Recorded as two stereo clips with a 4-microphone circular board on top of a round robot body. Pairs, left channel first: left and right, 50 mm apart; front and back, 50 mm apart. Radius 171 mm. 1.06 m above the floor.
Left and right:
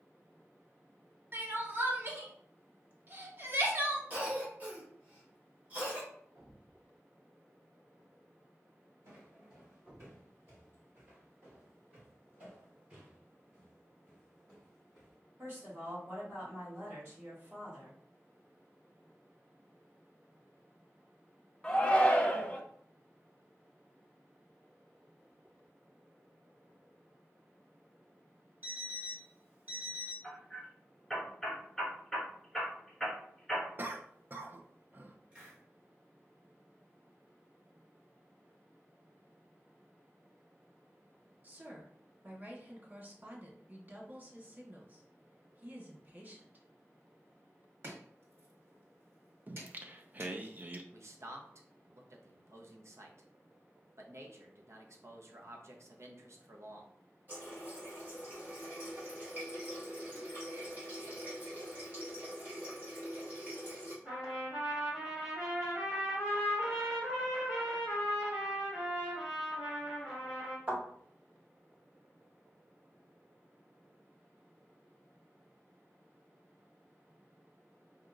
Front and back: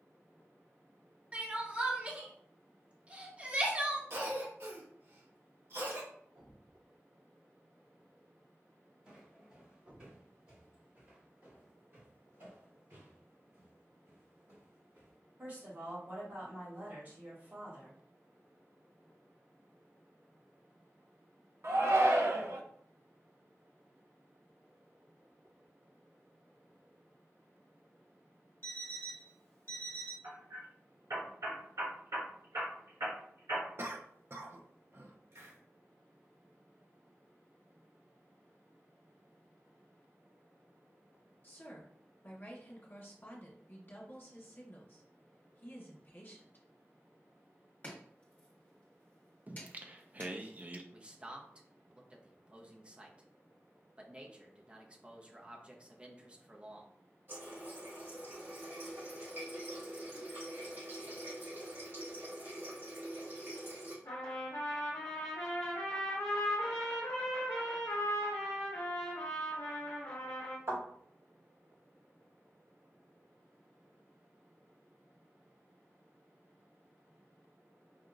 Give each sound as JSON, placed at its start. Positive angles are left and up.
{"t": 1.3, "sound": "crying", "azimuth_deg": -120, "distance_m": 1.2}
{"t": 4.1, "sound": "a cough", "azimuth_deg": -145, "distance_m": 1.8}
{"t": 6.3, "sound": "a thud", "azimuth_deg": -160, "distance_m": 1.4}
{"t": 9.0, "sound": "footsteps", "azimuth_deg": -105, "distance_m": 2.0}
{"t": 15.4, "sound": "a woman speaking", "azimuth_deg": -135, "distance_m": 2.5}
{"t": 21.6, "sound": "a shout", "azimuth_deg": 160, "distance_m": 1.2}
{"t": 28.6, "sound": "an alarm clock", "azimuth_deg": -40, "distance_m": 1.0}
{"t": 30.2, "sound": "hammering", "azimuth_deg": 180, "distance_m": 2.5}
{"t": 33.8, "sound": "a cough", "azimuth_deg": -140, "distance_m": 0.6}
{"t": 35.3, "sound": "a hiss", "azimuth_deg": -160, "distance_m": 2.5}
{"t": 41.4, "sound": "a woman speaking", "azimuth_deg": -40, "distance_m": 1.5}
{"t": 47.8, "sound": "chopping", "azimuth_deg": -55, "distance_m": 1.8}
{"t": 49.5, "sound": "singing", "azimuth_deg": -130, "distance_m": 0.7}
{"t": 50.9, "sound": "a man speaking", "azimuth_deg": -110, "distance_m": 0.9}
{"t": 57.3, "sound": "a running tap", "azimuth_deg": -140, "distance_m": 2.5}
{"t": 64.0, "sound": "a trumpet", "azimuth_deg": -15, "distance_m": 0.9}
{"t": 70.7, "sound": "a thud", "azimuth_deg": -145, "distance_m": 2.5}